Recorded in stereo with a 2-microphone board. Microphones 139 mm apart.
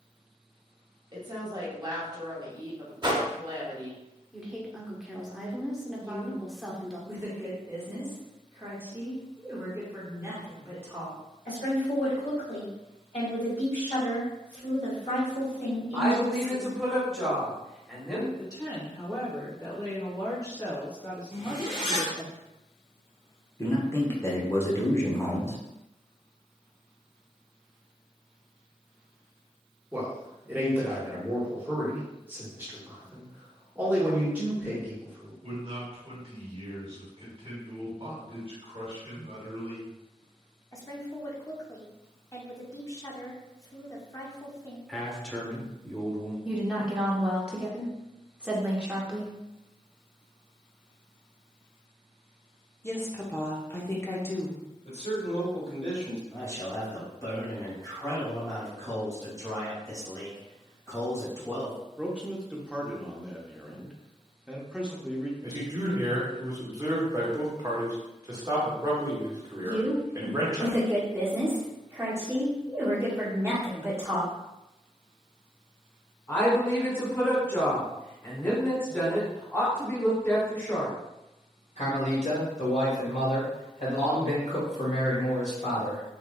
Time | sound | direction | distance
1.1 | a woman speaking | 30° right (ahead or behind) | 1.0 m
3.0 | a whoosh | 35° right (ahead or behind) | 0.6 m
4.3 | a woman speaking | 5° right (ahead or behind) | 1.0 m
6.0 | a woman speaking | 15° right (ahead or behind) | 1.4 m
11.5 | a woman speaking | 50° left (ahead or behind) | 1.8 m
15.9 | a woman speaking | centre (ahead or behind) | 1.6 m
18.4 | a woman speaking | 30° left (ahead or behind) | 1.3 m
21.3 | a zipper | 35° left (ahead or behind) | 1.1 m
23.6 | a man speaking | 20° left (ahead or behind) | 0.9 m
29.9 | a man speaking | 15° right (ahead or behind) | 1.3 m
35.4 | a man speaking | 40° right (ahead or behind) | 1.7 m
40.7 | a woman speaking | 25° left (ahead or behind) | 0.7 m
44.9 | a man speaking | 5° left (ahead or behind) | 1.0 m
46.5 | a woman speaking | 5° right (ahead or behind) | 0.8 m
52.8 | a woman speaking | 20° left (ahead or behind) | 0.7 m
54.9 | a man speaking | 50° left (ahead or behind) | 1.5 m
56.3 | a man speaking | 25° left (ahead or behind) | 2.0 m
62.0 | a man speaking | 5° right (ahead or behind) | 0.7 m
65.4 | a man speaking | 25° right (ahead or behind) | 1.2 m
69.6 | a woman speaking | 15° right (ahead or behind) | 1.1 m
76.3 | a woman speaking | 15° left (ahead or behind) | 1.7 m
81.8 | a man speaking | 60° left (ahead or behind) | 1.9 m